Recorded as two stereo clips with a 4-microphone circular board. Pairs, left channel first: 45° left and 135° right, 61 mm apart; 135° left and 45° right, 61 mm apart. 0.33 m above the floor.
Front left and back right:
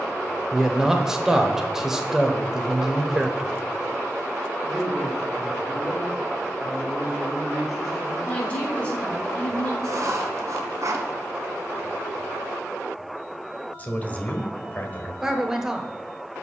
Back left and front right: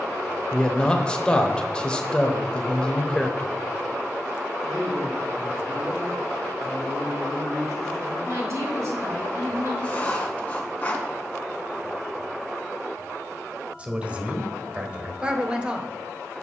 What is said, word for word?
He had not stopped to study the Indian character. My dearest heart, I want So it is you? cried Larry. Barbara went on.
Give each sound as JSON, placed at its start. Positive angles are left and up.
{"t": 0.5, "sound": "a man speaking", "azimuth_deg": 165, "distance_m": 0.8}
{"t": 4.6, "sound": "a man speaking", "azimuth_deg": -50, "distance_m": 3.5}
{"t": 8.3, "sound": "a woman speaking", "azimuth_deg": -20, "distance_m": 3.0}
{"t": 9.8, "sound": "writing", "azimuth_deg": -160, "distance_m": 1.3}
{"t": 13.8, "sound": "a man speaking", "azimuth_deg": 5, "distance_m": 1.1}
{"t": 15.2, "sound": "a woman speaking", "azimuth_deg": -75, "distance_m": 0.8}